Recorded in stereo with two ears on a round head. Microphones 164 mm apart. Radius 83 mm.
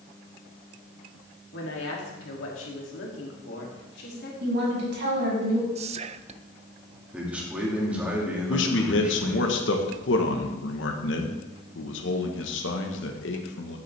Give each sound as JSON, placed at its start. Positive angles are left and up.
{"t": 1.5, "sound": "a woman speaking", "side_deg": 70, "distance_m": 2.5}
{"t": 4.4, "sound": "a woman speaking", "side_deg": -65, "distance_m": 4.5}
{"t": 5.8, "sound": "whispering", "side_deg": -35, "distance_m": 0.6}
{"t": 7.1, "sound": "a man speaking", "side_deg": -10, "distance_m": 2.0}
{"t": 8.5, "sound": "a man speaking", "side_deg": 75, "distance_m": 1.2}